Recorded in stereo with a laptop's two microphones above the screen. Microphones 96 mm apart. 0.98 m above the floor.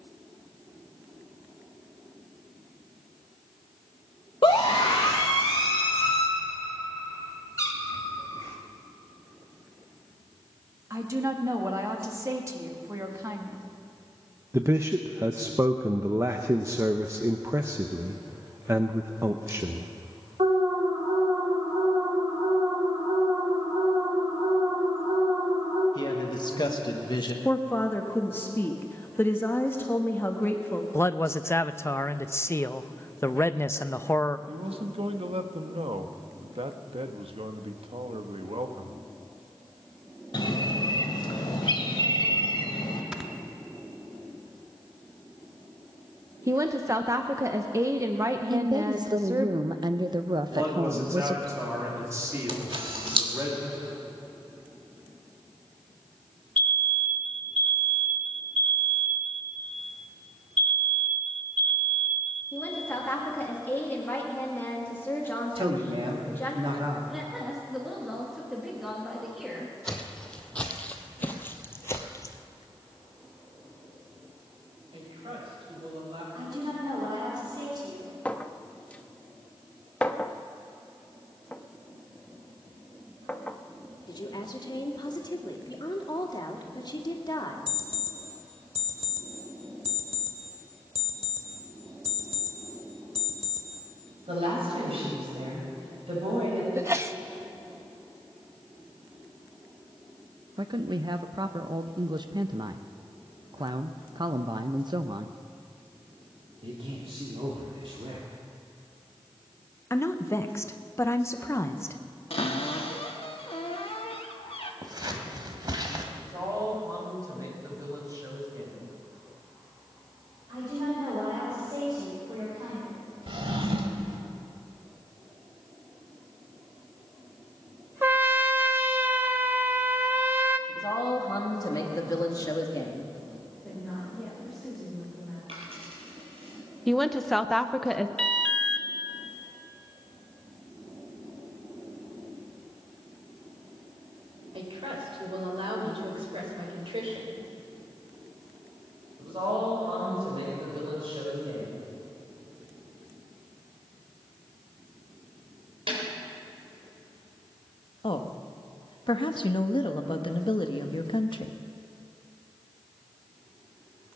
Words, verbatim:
I do not know what I ought to say to you for your kindness. The bishop had spoken the Latin service impressively and with unction. He had a disgusted vision. Poor father couldn't speak, but his eyes told me how grateful. Blood was its avatar and its seal, the redness and the horror. He wasn't going to let them know that bed was going to be tolerably welcome. He went to South Africa as aide and right-hand man to the room under the roof at home. Blood was its avatar and its seal, the redness. He went to South Africa as aide and right-hand man to Sir John. Tell me, ma'am. Jack not out. At last, the little dog took the big dog by the ear. I do not know what I have to say to you. Did you ascertain positively, beyond all doubt, that she did die? The last year she was there, the boy had been... Why couldn't we have a proper old English pantomime? Clown, Columbine, and so on. You can't see over this well. I'm not vexed, but I'm surprised. It's all fun to make the village show again. I do not know what I have to say to you for your kindness. It's all fun to make the village show again. But not yet. We're still dealing with the matter. He went to South Africa as... A trust who will allow me to express my contrition. It was all fun to make the village show again. Oh, perhaps you know little about the nobility of your country.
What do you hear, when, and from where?
4.4 s a scream: 55° left (ahead or behind), 0.9 m; by 6.3 s 45° left (ahead or behind), 2 m
7.6 s a cat meowing: 35° left (ahead or behind), 1.6 m
10.9 s a woman speaking: 35° right (ahead or behind), 1.3 m
14.5 s a man speaking: 30° right (ahead or behind), 0.7 m
20.4 s an alarm: 75° right (ahead or behind), 3 m
25.9 s a man speaking: 50° left (ahead or behind), 1.3 m
27.4 s a woman speaking: 25° left (ahead or behind), 1.1 m
30.9 s a man speaking: 25° left (ahead or behind), 0.5 m
34.5 s a man speaking: 80° right, 1.0 m
40.3 s a bird: 50° left (ahead or behind), 1.2 m
43.1 s snoring: 5° right (ahead or behind), 0.5 m
46.5 s a woman speaking: 35° right (ahead or behind), 0.7 m
48.5 s a woman speaking: 50° right (ahead or behind), 0.6 m
50.5 s a man speaking: 30° right (ahead or behind), 2.5 m
52.5 s a camera shutter: 60° right (ahead or behind), 1.5 m
56.6 s a fire alarm: 60° right (ahead or behind), 4.5 m
62.5 s a woman speaking: 20° left (ahead or behind), 1.9 m
65.5 s a man speaking: 65° right (ahead or behind), 1.9 m
67.1 s a woman speaking: 5° right (ahead or behind), 1.5 m
69.9 s footsteps: 5° left (ahead or behind), 2 m; by 72.4 s 35° left (ahead or behind), 1.3 m
74.9 s a woman speaking: 65° right (ahead or behind), 5.5 m
76.3 s a woman speaking: 50° right (ahead or behind), 3.5 m
78.2 s a clink: 15° left (ahead or behind), 0.9 m
84.1 s a woman speaking: 45° left (ahead or behind), 2 m
87.7 s an alarm clock: 75° right (ahead or behind), 1.8 m
94.3 s a woman speaking: 80° right, 6 m
96.8 s a sneeze: 30° right (ahead or behind), 1.0 m
100.6 s a man speaking: 50° right (ahead or behind), 0.5 m
106.6 s a man speaking: 75° right (ahead or behind), 2 m
109.9 s a woman speaking: 30° left (ahead or behind), 0.8 m
112.3 s a cupboard door: 80° left, 1.2 m
114.8 s scissors: 45° right (ahead or behind), 2 m
116.2 s a woman speaking: 40° right (ahead or behind), 5 m
120.5 s a woman speaking: 45° right (ahead or behind), 5 m
123.3 s a drawer: 65° right (ahead or behind), 1.4 m
128.0 s a trumpet: 20° right (ahead or behind), 0.6 m
130.7 s a woman speaking: 40° left (ahead or behind), 1.2 m
133.6 s a woman speaking: centre (ahead or behind), 3.5 m
135.5 s a dropped coin: 75° right (ahead or behind), 4 m
136.9 s a woman speaking: centre (ahead or behind), 0.7 m
138.2 s an alarm: 10° left (ahead or behind), 1.7 m
144.5 s a woman speaking: 70° right (ahead or behind), 4 m
149.2 s a woman speaking: 65° right (ahead or behind), 5 m
155.9 s a snare drum: 80° right, 4 m
158.0 s a woman speaking: 60° left (ahead or behind), 0.9 m